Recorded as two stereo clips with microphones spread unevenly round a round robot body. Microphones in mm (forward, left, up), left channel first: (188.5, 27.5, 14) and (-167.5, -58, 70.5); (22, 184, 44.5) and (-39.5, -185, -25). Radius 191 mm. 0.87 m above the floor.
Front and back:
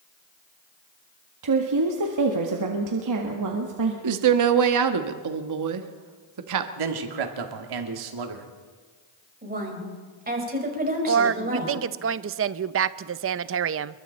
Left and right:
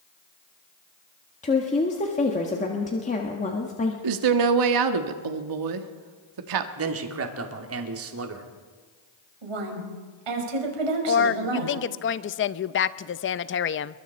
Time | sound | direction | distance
1.4 | a woman speaking | 155° left | 1.8 m
4.0 | a woman speaking | 125° right | 1.3 m
6.8 | a man speaking | 145° right | 2.5 m
9.4 | a woman speaking | 100° right | 5 m
11.1 | a woman speaking | 140° left | 0.6 m